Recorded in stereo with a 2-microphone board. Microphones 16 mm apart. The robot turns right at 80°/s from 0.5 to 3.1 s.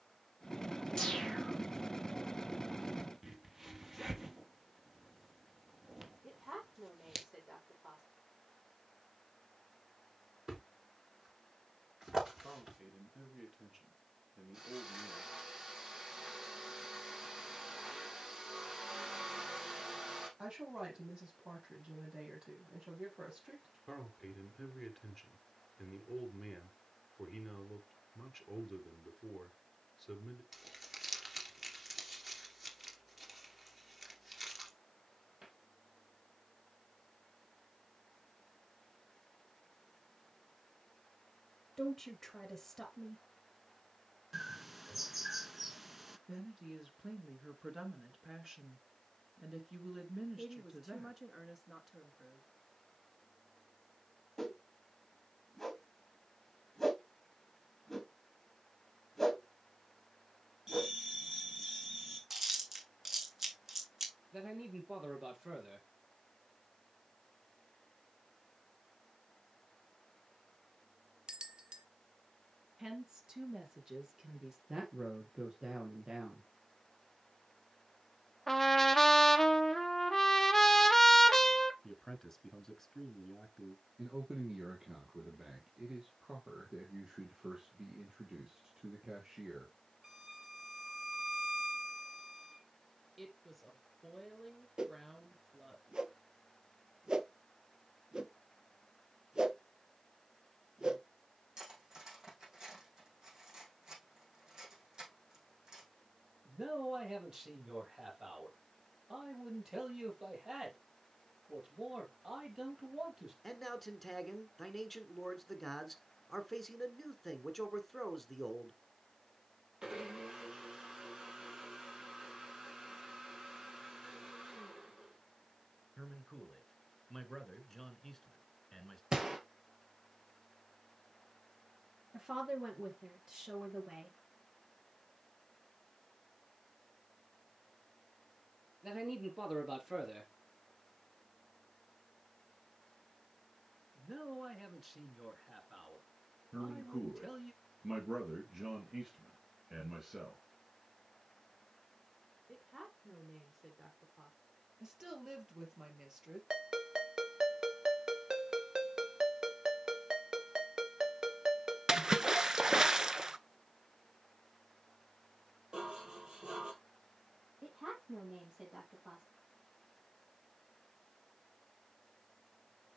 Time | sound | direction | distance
1.0 | a whoosh | 100° left | 4 m
3.0 | a crack | 30° right (ahead or behind) | 1.3 m
6.2 | a woman speaking | 50° right (ahead or behind) | 5 m
10.5 | a thud | 45° right (ahead or behind) | 5 m
12.4 | a man speaking | 30° right (ahead or behind) | 3.5 m
14.5 | sawing | 60° right (ahead or behind) | 3.5 m
20.4 | a woman speaking | 70° right (ahead or behind) | 5 m
23.9 | a man speaking | centre (ahead or behind) | 2 m
30.5 | crumpling | 15° right (ahead or behind) | 2.5 m
35.4 | a cupboard door | 45° right (ahead or behind) | 3 m
41.8 | a woman speaking | 10° left (ahead or behind) | 1.8 m
44.3 | a bird | 15° right (ahead or behind) | 0.6 m
46.3 | a woman speaking | 30° right (ahead or behind) | 1.8 m
50.4 | a woman speaking | 15° right (ahead or behind) | 1.5 m
54.4 | a whoosh | 15° left (ahead or behind) | 3 m
60.7 | a bell | 45° right (ahead or behind) | 4.5 m
62.3 | chewing | 25° right (ahead or behind) | 1.9 m
64.3 | a man speaking | 50° right (ahead or behind) | 3 m
71.3 | a bell | 75° right (ahead or behind) | 0.6 m
72.8 | a woman speaking | 50° right (ahead or behind) | 2.5 m
74.7 | a man speaking | 60° right (ahead or behind) | 2.5 m
78.5 | a trumpet | 20° left (ahead or behind) | 0.8 m
81.8 | a man speaking | 30° left (ahead or behind) | 1.3 m
84.0 | a man speaking | 50° right (ahead or behind) | 2.0 m
90.0 | a violin | 90° right | 4.5 m
93.2 | a woman speaking | 5° left (ahead or behind) | 3.5 m
94.8 | a whoosh | 60° right (ahead or behind) | 0.8 m
101.6 | cutlery clinking | 55° right (ahead or behind) | 4 m
106.5 | a man speaking | 45° right (ahead or behind) | 4 m
113.4 | a man speaking | 15° left (ahead or behind) | 1.3 m
119.8 | a blender | 70° right (ahead or behind) | 3.5 m
126.0 | a man speaking | 25° left (ahead or behind) | 1.2 m
129.1 | a gunshot | 50° right (ahead or behind) | 2.5 m
132.1 | a woman speaking | 55° right (ahead or behind) | 2.5 m
138.8 | a man speaking | 35° right (ahead or behind) | 2.5 m
143.9 | a man speaking | 15° right (ahead or behind) | 1.5 m
146.5 | a man speaking | 35° right (ahead or behind) | 2 m
152.5 | a woman speaking | 5° left (ahead or behind) | 1.6 m
154.8 | a woman speaking | 45° right (ahead or behind) | 3 m
156.5 | a ringtone | 45° right (ahead or behind) | 1.0 m
161.9 | a splash | 45° right (ahead or behind) | 0.6 m
165.7 | dishes clattering | 65° right (ahead or behind) | 2.5 m
167.6 | a woman speaking | 50° right (ahead or behind) | 4 m